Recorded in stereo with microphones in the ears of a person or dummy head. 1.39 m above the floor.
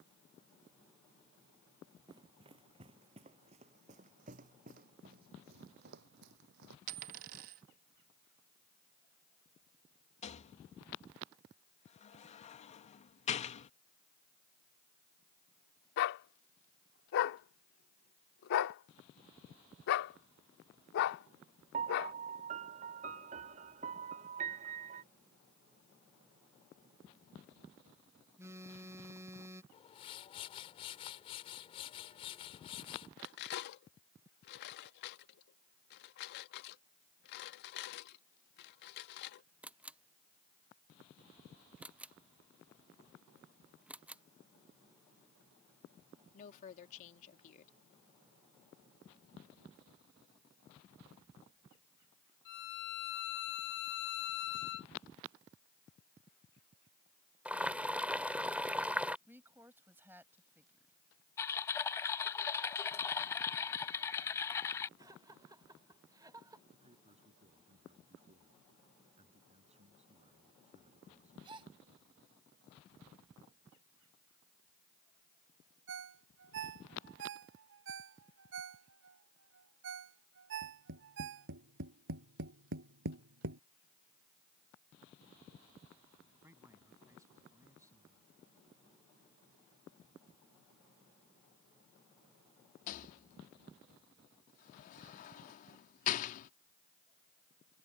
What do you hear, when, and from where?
2.1 s running footsteps: 20° right (ahead or behind); by 6.8 s 60° right (ahead or behind)
6.9 s a dropped coin: 45° right (ahead or behind)
10.2 s a rattle: 30° left (ahead or behind)
16.0 s a dog barking: 55° left (ahead or behind)
21.7 s a piano: 30° right (ahead or behind)
28.4 s a phone buzzing: 10° right (ahead or behind)
29.7 s a whoosh: 35° left (ahead or behind)
33.2 s cutlery clinking: 60° left (ahead or behind)
39.6 s a camera shutter: 15° right (ahead or behind)
46.3 s a woman speaking: 50° left (ahead or behind)
52.5 s a violin: 60° left (ahead or behind)
57.5 s boiling: centre (ahead or behind)
59.3 s a woman speaking: 5° right (ahead or behind)
61.4 s typing on a keyboard: 20° left (ahead or behind)
65.0 s laughter: 10° right (ahead or behind)
66.7 s a man speaking: 45° right (ahead or behind)
71.4 s a gasp: 20° right (ahead or behind)
75.9 s a ringtone: 60° right (ahead or behind)
80.6 s tapping: 70° right (ahead or behind)
86.4 s a man speaking: 25° right (ahead or behind)
92.9 s a rattle: 45° left (ahead or behind)